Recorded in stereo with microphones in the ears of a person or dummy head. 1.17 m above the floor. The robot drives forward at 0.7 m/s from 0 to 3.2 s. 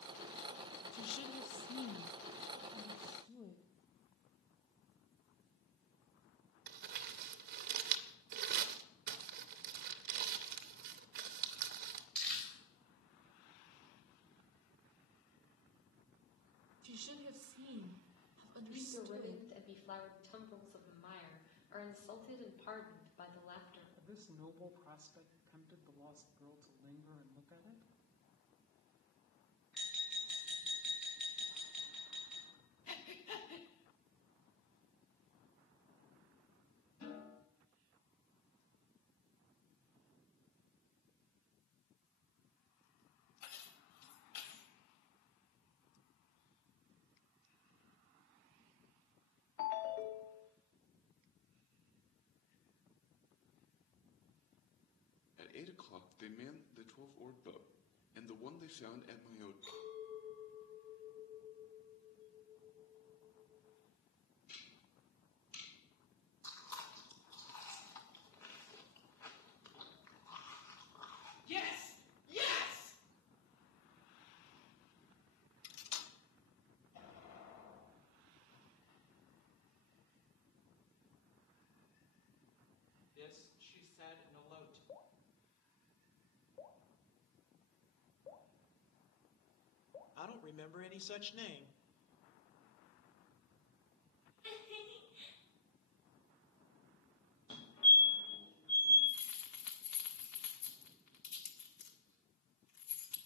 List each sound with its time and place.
0.9 s a woman speaking: 30° left (ahead or behind), 0.8 m; by 3.7 s 20° left (ahead or behind), 1.2 m
6.7 s crumpling: 55° right (ahead or behind), 0.6 m
12.2 s crumpling: centre (ahead or behind), 4 m
16.8 s a woman speaking: 80° right, 0.7 m
18.7 s a woman speaking: 45° left (ahead or behind), 3.5 m
24.0 s a woman speaking: 15° right (ahead or behind), 1.1 m
29.7 s tapping: centre (ahead or behind), 5.5 m
32.9 s breathing: 40° left (ahead or behind), 1.8 m
37.0 s a snare drum: 70° left (ahead or behind), 6 m
43.4 s keys jangling: 65° left (ahead or behind), 4 m
49.6 s a ringtone: 60° left (ahead or behind), 1.2 m
55.4 s a man speaking: 45° left (ahead or behind), 0.9 m
59.6 s a clink: 15° left (ahead or behind), 9 m
64.5 s ticking: 50° left (ahead or behind), 2.5 m
66.4 s chewing: 15° left (ahead or behind), 1.4 m
71.5 s a shout: 65° left (ahead or behind), 3 m
75.6 s cutlery clinking: 65° left (ahead or behind), 1.0 m
77.0 s an explosion: 70° left (ahead or behind), 9 m
83.0 s a woman speaking: 60° left (ahead or behind), 4 m
84.9 s dripping: 35° left (ahead or behind), 1.4 m
90.2 s a man speaking: 45° left (ahead or behind), 1.1 m
94.4 s a giggle: 40° left (ahead or behind), 7 m
97.5 s a fire alarm: 25° left (ahead or behind), 4 m
99.1 s keys jangling: 45° left (ahead or behind), 1.7 m